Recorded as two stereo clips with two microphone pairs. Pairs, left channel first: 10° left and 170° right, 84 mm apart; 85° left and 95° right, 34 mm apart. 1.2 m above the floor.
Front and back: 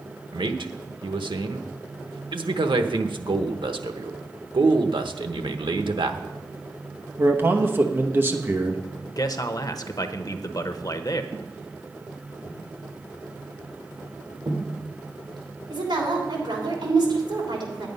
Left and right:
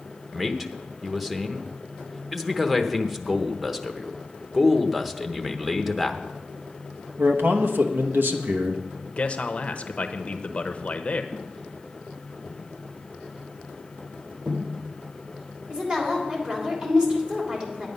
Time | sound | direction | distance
0.3 | a man speaking | straight behind | 0.9 m
7.2 | a man speaking | 110° right | 1.1 m
9.1 | a man speaking | 35° left | 0.8 m
11.3 | footsteps | 120° right | 1.6 m
15.7 | a woman speaking | 160° right | 3 m